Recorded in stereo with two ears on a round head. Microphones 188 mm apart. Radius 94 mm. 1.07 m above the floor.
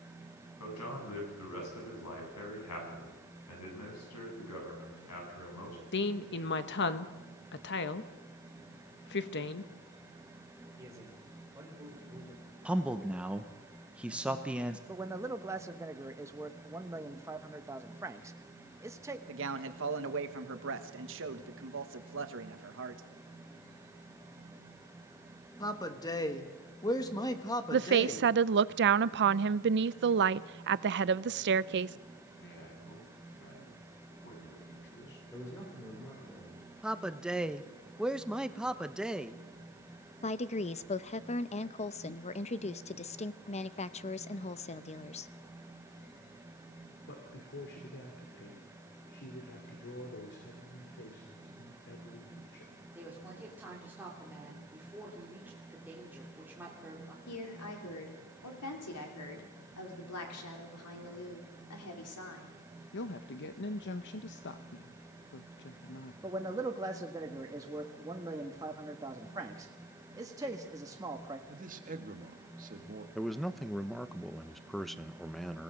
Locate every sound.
0.6 s a man speaking: 80° left, 8 m
5.9 s a woman speaking: 50° left (ahead or behind), 1.2 m
10.8 s a man speaking: 15° right (ahead or behind), 5 m
12.7 s a man speaking: 5° right (ahead or behind), 0.9 m
14.9 s a man speaking: 15° right (ahead or behind), 1.1 m
19.3 s a man speaking: 60° right (ahead or behind), 1.5 m
25.6 s a man speaking: 15° left (ahead or behind), 1.6 m
27.7 s a woman speaking: 50° right (ahead or behind), 0.6 m
32.3 s a man speaking: 55° left (ahead or behind), 7 m
35.3 s a man speaking: 15° left (ahead or behind), 4.5 m
36.8 s a man speaking: 5° right (ahead or behind), 0.8 m
40.2 s a woman speaking: 30° left (ahead or behind), 0.7 m
47.1 s a man speaking: 55° left (ahead or behind), 3 m
53.0 s a woman speaking: 10° right (ahead or behind), 3 m
57.3 s a woman speaking: 80° left, 3.5 m
62.9 s a woman speaking: 55° left (ahead or behind), 0.8 m
66.2 s a man speaking: 15° right (ahead or behind), 1.3 m
71.5 s a man speaking: 40° right (ahead or behind), 1.8 m
73.2 s a man speaking: centre (ahead or behind), 0.8 m